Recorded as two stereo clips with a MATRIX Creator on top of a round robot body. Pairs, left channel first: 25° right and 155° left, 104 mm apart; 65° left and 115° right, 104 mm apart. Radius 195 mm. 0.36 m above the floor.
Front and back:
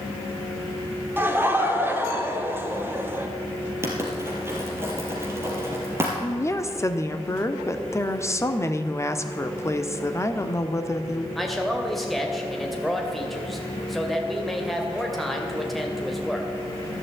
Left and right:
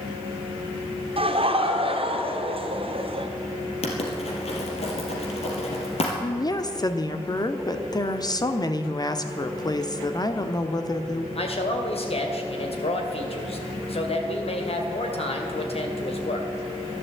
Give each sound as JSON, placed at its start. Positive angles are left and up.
{"t": 1.2, "sound": "laughter", "azimuth_deg": -135, "distance_m": 2.0}
{"t": 3.8, "sound": "writing", "azimuth_deg": 90, "distance_m": 2.5}
{"t": 6.2, "sound": "a woman speaking", "azimuth_deg": 30, "distance_m": 1.2}
{"t": 11.3, "sound": "a man speaking", "azimuth_deg": 65, "distance_m": 2.5}